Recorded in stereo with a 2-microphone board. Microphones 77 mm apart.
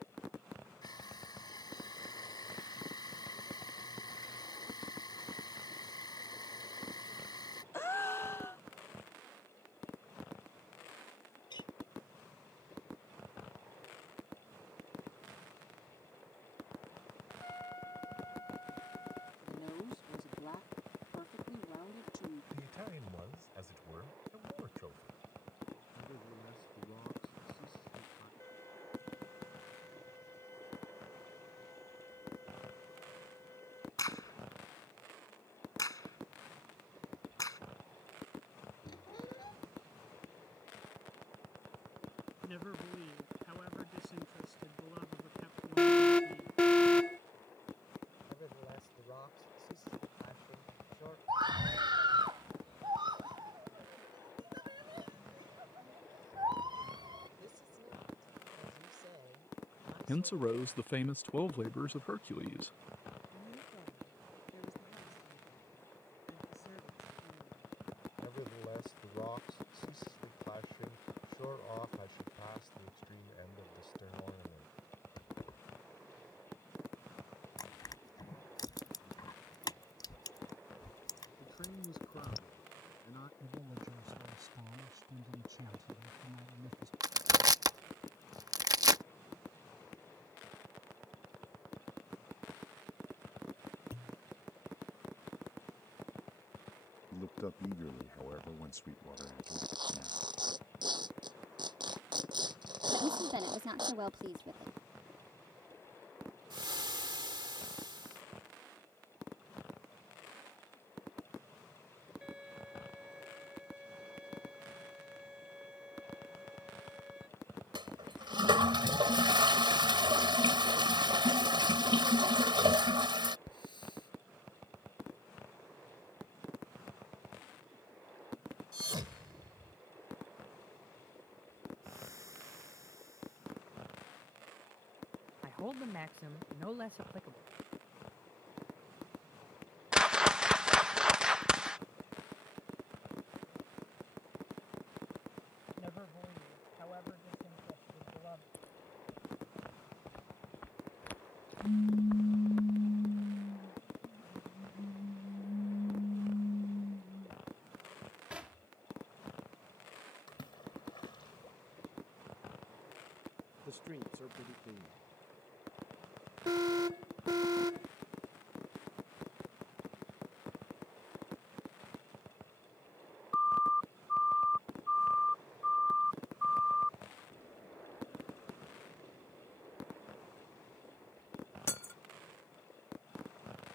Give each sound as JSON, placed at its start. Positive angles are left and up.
{"t": 0.8, "sound": "crushing", "side_deg": 65}
{"t": 7.7, "sound": "a gasp", "side_deg": 30}
{"t": 11.5, "sound": "a clink", "side_deg": 75}
{"t": 17.3, "sound": "a trumpet", "side_deg": 45}
{"t": 19.4, "sound": "a woman speaking", "side_deg": 80}
{"t": 22.5, "sound": "a man speaking", "side_deg": -35}
{"t": 25.9, "sound": "a man speaking", "side_deg": 85}
{"t": 28.4, "sound": "a violin", "side_deg": 35}
{"t": 34.0, "sound": "a crack", "side_deg": 50}
{"t": 38.8, "sound": "a squeak", "side_deg": 70}
{"t": 42.5, "sound": "a man speaking", "side_deg": 0}
{"t": 45.8, "sound": "an alarm", "side_deg": 15}
{"t": 48.3, "sound": "a man speaking", "side_deg": 65}
{"t": 51.3, "sound": "a scream", "side_deg": -75}
{"t": 57.4, "sound": "a woman speaking", "side_deg": -65}
{"t": 60.1, "sound": "a man speaking", "side_deg": 20}
{"t": 63.3, "sound": "a woman speaking", "side_deg": 45}
{"t": 68.2, "sound": "a man speaking", "side_deg": 80}
{"t": 75.2, "sound": "keys jangling", "side_deg": 85}
{"t": 77.6, "sound": "crushing", "side_deg": 60}
{"t": 81.4, "sound": "a man speaking", "side_deg": 65}
{"t": 83.4, "sound": "a man speaking", "side_deg": -55}
{"t": 87.0, "sound": "crushing", "side_deg": -50}
{"t": 93.9, "sound": "a pop", "side_deg": -35}
{"t": 97.1, "sound": "a man speaking", "side_deg": 40}
{"t": 99.2, "sound": "tearing paper", "side_deg": -75}
{"t": 102.9, "sound": "a woman speaking", "side_deg": -80}
{"t": 106.5, "sound": "frying", "side_deg": -75}
{"t": 112.2, "sound": "a violin", "side_deg": -10}
{"t": 117.8, "sound": "a toilet flushing", "side_deg": -85}
{"t": 123.5, "sound": "a hiss", "side_deg": 85}
{"t": 128.7, "sound": "a thud", "side_deg": -70}
{"t": 131.8, "sound": "frying", "side_deg": -45}
{"t": 135.4, "sound": "a man speaking", "side_deg": -20}
{"t": 139.9, "sound": "a whoosh", "side_deg": -10}
{"t": 145.8, "sound": "a man speaking", "side_deg": 25}
{"t": 148.5, "sound": "footsteps", "side_deg": 30}
{"t": 151.6, "sound": "a pop", "side_deg": 75}
{"t": 158.3, "sound": "knocking", "side_deg": -15}
{"t": 160.3, "sound": "a splash", "side_deg": 85}
{"t": 163.7, "sound": "a man speaking", "side_deg": -30}
{"t": 166.5, "sound": "an alarm", "side_deg": -60}
{"t": 173.3, "sound": "a siren", "side_deg": 10}
{"t": 177.3, "sound": "an explosion", "side_deg": 35}
{"t": 181.7, "sound": "breaking glass", "side_deg": 35}